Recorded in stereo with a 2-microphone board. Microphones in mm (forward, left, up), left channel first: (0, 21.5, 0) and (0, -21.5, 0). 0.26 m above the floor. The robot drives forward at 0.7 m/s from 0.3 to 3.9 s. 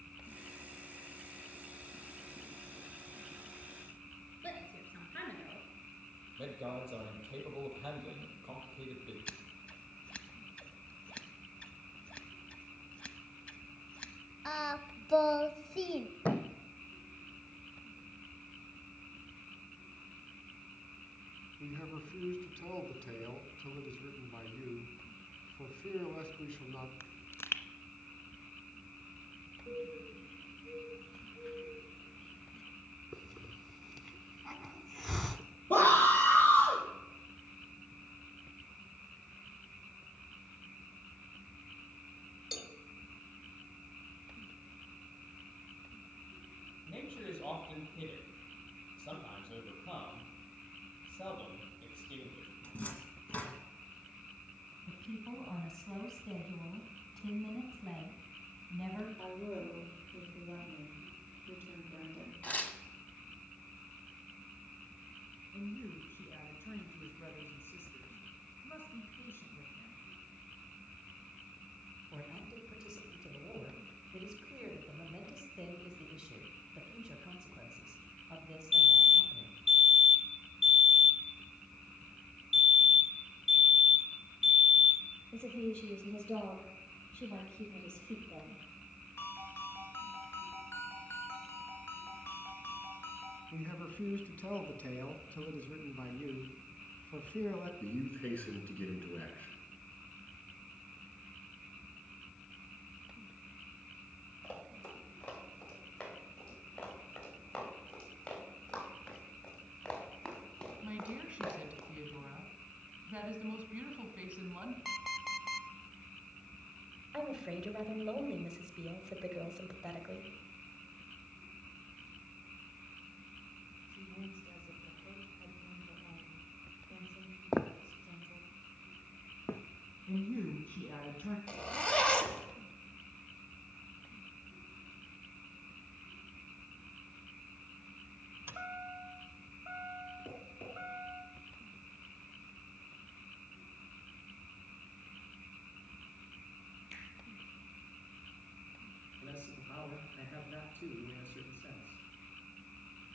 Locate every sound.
4.4 s a woman speaking: 40° left (ahead or behind), 4 m
6.4 s a man speaking: 15° right (ahead or behind), 6 m
9.3 s scissors: 30° left (ahead or behind), 0.8 m
14.4 s singing: 10° left (ahead or behind), 0.5 m
16.2 s a thud: 30° left (ahead or behind), 1.1 m
21.6 s a man speaking: 25° left (ahead or behind), 1.6 m
27.0 s a pop: 70° left (ahead or behind), 0.7 m
29.7 s a bird: 10° left (ahead or behind), 2.5 m
33.1 s a hiss: centre (ahead or behind), 0.8 m
35.7 s a scream: 50° left (ahead or behind), 5.5 m
42.5 s a cowbell: 5° right (ahead or behind), 1.1 m
46.9 s a man speaking: 30° left (ahead or behind), 5.5 m
52.6 s a cupboard door: 35° left (ahead or behind), 2 m
54.9 s a woman speaking: 10° left (ahead or behind), 1.9 m
59.2 s a woman speaking: 55° left (ahead or behind), 7 m
62.4 s tearing paper: 35° left (ahead or behind), 1.6 m
65.5 s a woman speaking: 60° left (ahead or behind), 3.5 m
72.1 s a man speaking: 15° right (ahead or behind), 1.5 m
78.7 s a fire alarm: 5° left (ahead or behind), 2.5 m
85.3 s a woman speaking: 20° left (ahead or behind), 5.5 m
89.2 s a ringtone: 70° left (ahead or behind), 1.9 m
93.5 s a man speaking: 35° left (ahead or behind), 1.8 m
97.8 s a man speaking: 35° left (ahead or behind), 3.5 m
104.4 s running footsteps: 40° left (ahead or behind), 9.5 m; by 111.8 s 20° left (ahead or behind), 4 m
110.8 s a woman speaking: 25° right (ahead or behind), 2 m
114.8 s an alarm clock: centre (ahead or behind), 0.7 m
117.1 s a woman speaking: 15° right (ahead or behind), 1.5 m
123.9 s a woman speaking: 45° left (ahead or behind), 9.5 m
127.5 s footsteps: 10° left (ahead or behind), 0.6 m; by 129.6 s 80° left, 1.0 m
130.1 s a woman speaking: 35° left (ahead or behind), 2.5 m
131.5 s a zipper: 25° left (ahead or behind), 1.4 m
138.5 s a chime: 60° right (ahead or behind), 0.9 m
140.2 s tapping: 50° left (ahead or behind), 4 m
146.9 s a finger snap: 5° left (ahead or behind), 4.5 m
149.2 s a man speaking: 50° left (ahead or behind), 4 m